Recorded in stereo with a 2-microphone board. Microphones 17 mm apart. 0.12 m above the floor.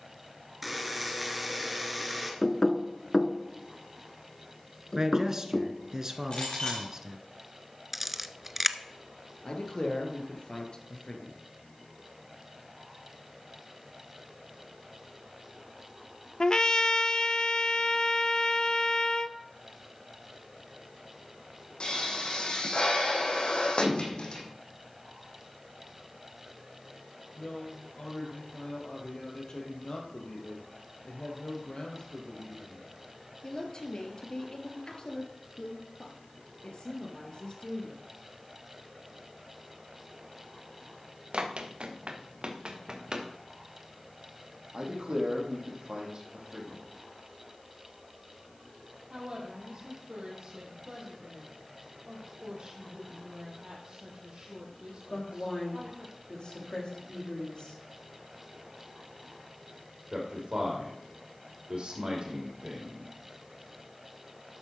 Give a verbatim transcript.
By a gesture, his father silenced him. I declare we could fight differently. No, honored Mikhail Avianovich, I do not believe it. I have no grounds for believing it. You look to me to be in an absolute good thought. It symbolizes duty. I declare we could fight a frigate. However, Missus Bird said pleasantly, of course you wouldn't wear a hat such a short distance. Buck whined with suppressed eagerness. Chapter five. The Smiting Thing.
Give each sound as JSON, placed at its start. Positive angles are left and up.
{"t": 0.6, "sound": "a buzzer", "side_deg": -5, "distance_m": 2.0}
{"t": 2.4, "sound": "knocking", "side_deg": 25, "distance_m": 1.1}
{"t": 5.0, "sound": "a man speaking", "side_deg": -30, "distance_m": 1.3}
{"t": 6.3, "sound": "a clink", "side_deg": 65, "distance_m": 7.0}
{"t": 7.9, "sound": "a camera shutter", "side_deg": -10, "distance_m": 0.6}
{"t": 9.4, "sound": "a man speaking", "side_deg": 50, "distance_m": 2.0}
{"t": 16.4, "sound": "a trumpet", "side_deg": 45, "distance_m": 0.5}
{"t": 21.8, "sound": "a pop", "side_deg": 65, "distance_m": 2.0}
{"t": 27.4, "sound": "a man speaking", "side_deg": 45, "distance_m": 3.5}
{"t": 33.4, "sound": "a woman speaking", "side_deg": 45, "distance_m": 2.0}
{"t": 36.6, "sound": "a woman speaking", "side_deg": 60, "distance_m": 2.5}
{"t": 41.3, "sound": "running footsteps", "side_deg": -75, "distance_m": 1.9}
{"t": 44.7, "sound": "a man speaking", "side_deg": -55, "distance_m": 4.5}
{"t": 49.1, "sound": "a woman speaking", "side_deg": -55, "distance_m": 4.0}
{"t": 55.1, "sound": "a woman speaking", "side_deg": 60, "distance_m": 5.0}
{"t": 60.1, "sound": "a man speaking", "side_deg": -60, "distance_m": 5.0}